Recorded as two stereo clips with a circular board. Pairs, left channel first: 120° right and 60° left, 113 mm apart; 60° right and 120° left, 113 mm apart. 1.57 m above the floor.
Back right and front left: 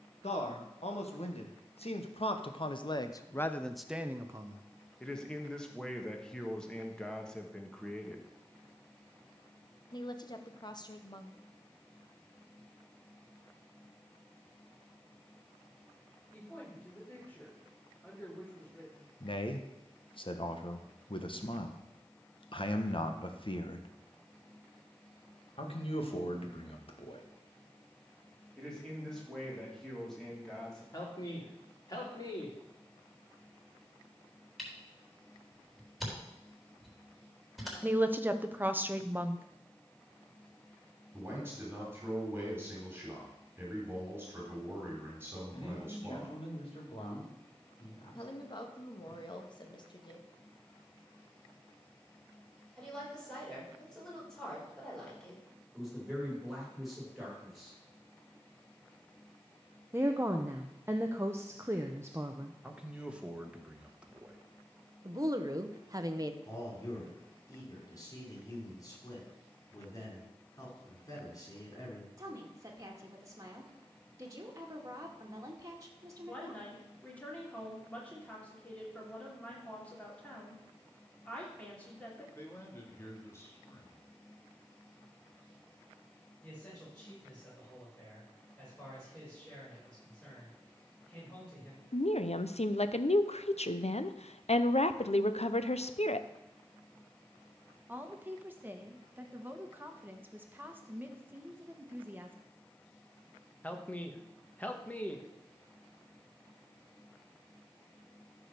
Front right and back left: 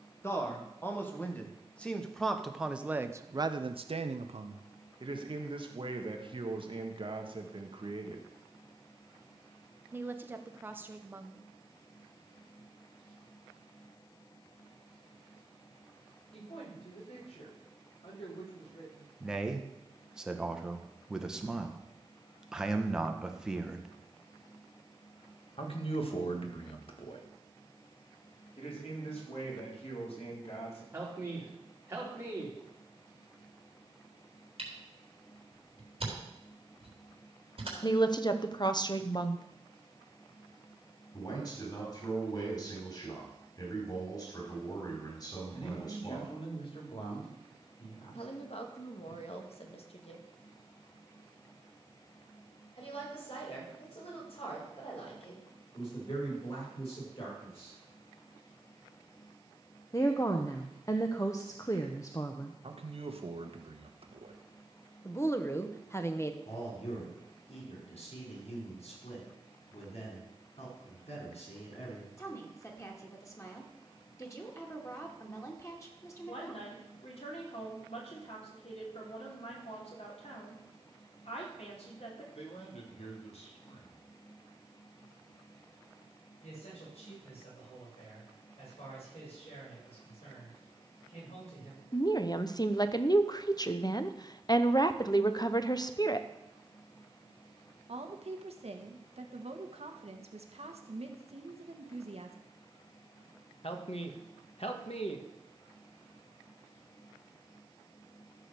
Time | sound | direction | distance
0.2 | a man speaking | 125° right | 2.5 m
5.0 | a man speaking | 155° left | 1.5 m
9.9 | a woman speaking | 170° right | 1.0 m
16.3 | a woman speaking | 45° right | 4.5 m
19.2 | a man speaking | 155° right | 1.2 m
25.6 | a man speaking | 90° right | 1.9 m
28.6 | a man speaking | 35° right | 4.5 m
30.9 | a man speaking | 175° right | 4 m
34.6 | a camera shutter | 150° left | 3.5 m
37.8 | a woman speaking | 15° right | 0.8 m
41.1 | a man speaking | 10° right | 4 m
45.5 | a man speaking | 90° right | 3.5 m
48.1 | a woman speaking | 75° right | 1.6 m
52.8 | a woman speaking | 35° right | 5 m
55.7 | a man speaking | 25° right | 7.5 m
59.9 | a woman speaking | 5° right | 0.8 m
62.6 | a man speaking | 140° left | 1.4 m
65.0 | a woman speaking | 5° left | 1.0 m
66.5 | a man speaking | 65° right | 5 m
72.2 | a woman speaking | straight ahead | 2 m
76.3 | a woman speaking | 45° right | 3.5 m
82.3 | a man speaking | 55° right | 2.5 m
86.4 | a man speaking | 40° right | 7 m
91.9 | a woman speaking | 110° right | 0.7 m
97.9 | a woman speaking | 130° left | 1.4 m
103.6 | a man speaking | 45° right | 1.4 m